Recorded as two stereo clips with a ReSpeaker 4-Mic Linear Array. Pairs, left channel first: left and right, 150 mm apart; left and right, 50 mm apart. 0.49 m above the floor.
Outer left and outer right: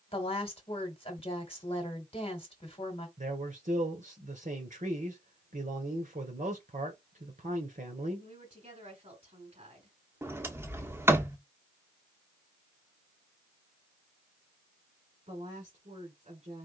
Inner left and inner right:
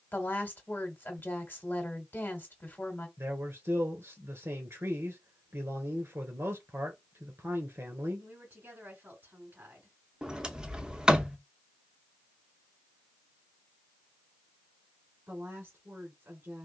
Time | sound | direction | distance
0.1 | a woman speaking | 40° left (ahead or behind) | 1.7 m
3.2 | a man speaking | 60° right (ahead or behind) | 2.5 m
8.2 | a woman speaking | 45° right (ahead or behind) | 3.5 m
10.2 | a sliding door | 15° right (ahead or behind) | 0.8 m
15.3 | a woman speaking | 55° right (ahead or behind) | 2.0 m